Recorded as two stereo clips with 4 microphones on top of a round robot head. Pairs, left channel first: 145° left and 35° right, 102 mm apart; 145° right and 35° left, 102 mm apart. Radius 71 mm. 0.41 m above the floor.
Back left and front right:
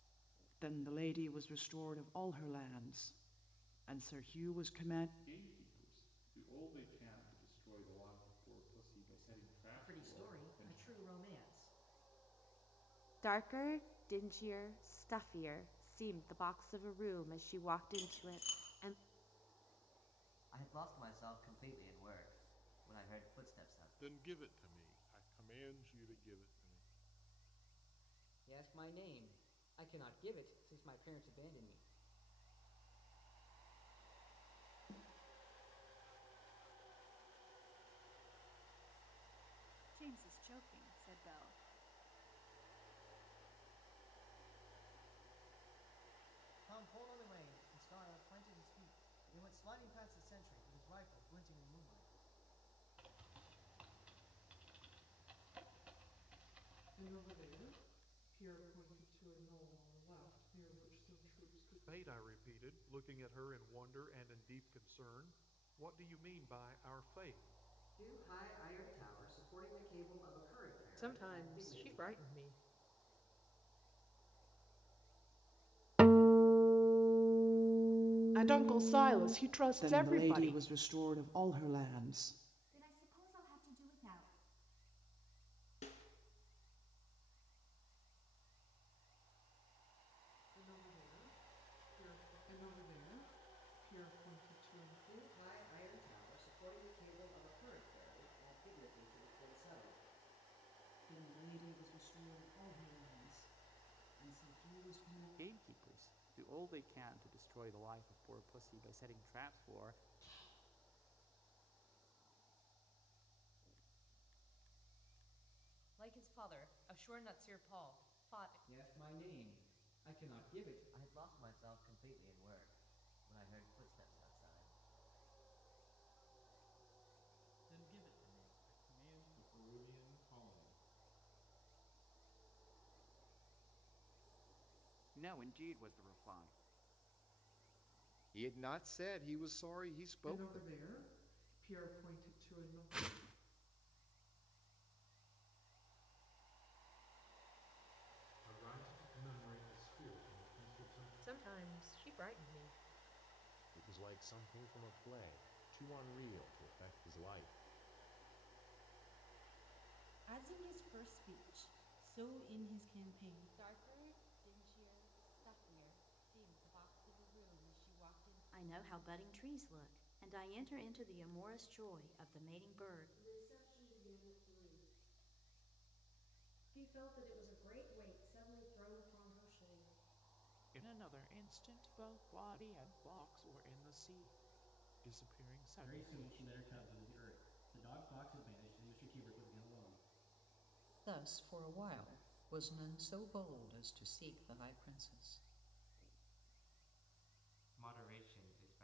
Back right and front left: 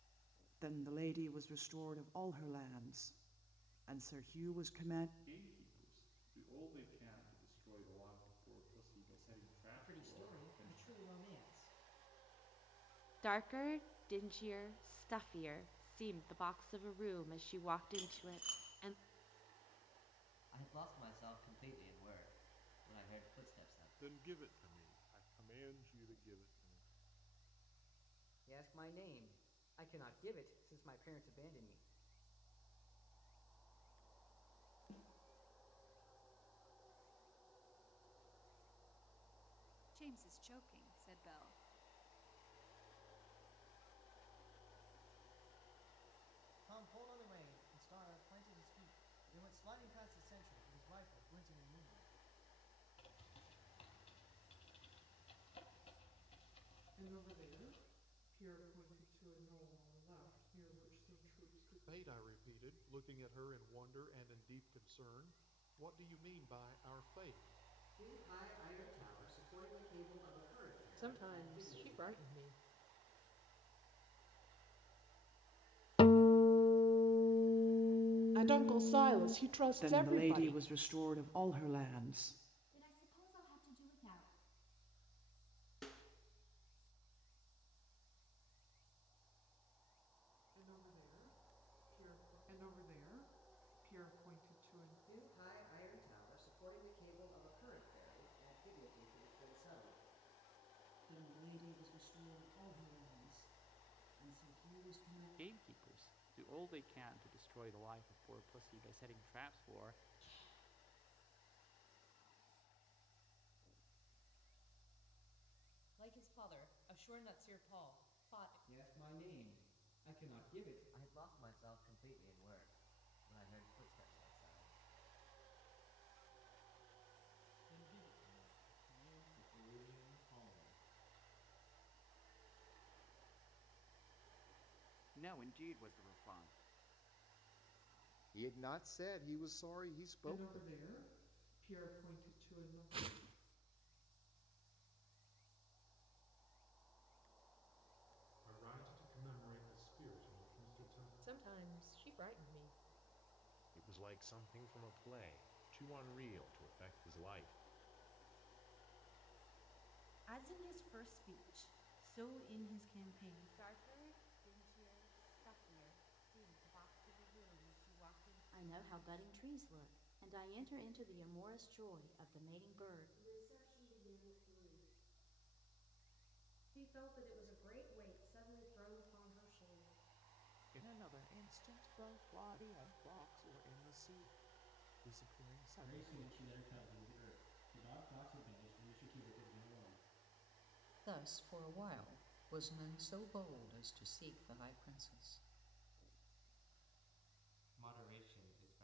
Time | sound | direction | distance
0.6 | a woman speaking | 75° left | 0.8 m
5.2 | a man speaking | 95° left | 8 m
9.8 | a man speaking | 150° right | 6.5 m
13.2 | a woman speaking | 150° left | 0.8 m
17.9 | cutlery clinking | 120° left | 4 m
20.5 | a man speaking | 160° right | 3.5 m
24.0 | a man speaking | 55° left | 0.9 m
28.5 | a man speaking | 160° left | 1.9 m
34.9 | a snare drum | 165° right | 4 m
40.0 | a woman speaking | 55° right | 1.1 m
46.7 | a man speaking | 90° left | 3 m
53.0 | a bird | 115° right | 2.5 m
57.0 | a woman speaking | 105° left | 9.5 m
61.9 | a man speaking | 30° left | 1.4 m
68.0 | a man speaking | 85° left | 6 m
71.0 | a woman speaking | 60° left | 1.3 m
76.0 | a guitar | 115° right | 0.6 m
78.3 | a woman speaking | 40° left | 1.3 m
79.8 | a woman speaking | 30° right | 1.0 m
82.7 | a woman speaking | 105° right | 4 m
85.8 | a snare drum | 130° left | 3 m
90.5 | a woman speaking | 80° left | 5.5 m
92.5 | a woman speaking | 110° left | 4 m
95.1 | a man speaking | 165° left | 9 m
101.1 | a woman speaking | 85° left | 8 m
105.4 | a man speaking | 25° right | 0.9 m
110.2 | whispering | 155° right | 5.5 m
116.0 | a woman speaking | 135° right | 2.5 m
118.7 | a man speaking | 160° right | 6.5 m
120.9 | a man speaking | 90° right | 2.5 m
127.7 | a man speaking | 120° right | 4 m
129.4 | a man speaking | 175° right | 5.5 m
135.2 | a woman speaking | 90° right | 0.8 m
138.3 | a man speaking | 140° right | 0.8 m
140.3 | a woman speaking | 165° right | 6.5 m
142.9 | a whoosh | 45° left | 1.1 m
148.4 | a man speaking | 90° left | 7.5 m
151.2 | a woman speaking | 40° left | 1.6 m
153.8 | a man speaking | 140° left | 1.2 m
160.3 | a woman speaking | 60° right | 3 m
163.6 | a woman speaking | 75° right | 3 m
168.5 | a woman speaking | 45° left | 1.7 m
173.2 | a woman speaking | 85° left | 7 m
176.8 | a woman speaking | 145° left | 7.5 m
180.7 | a woman speaking | 45° left | 1.2 m
185.8 | a man speaking | 70° left | 4.5 m
191.1 | a woman speaking | 5° right | 1.8 m
197.8 | a man speaking | 65° left | 4.5 m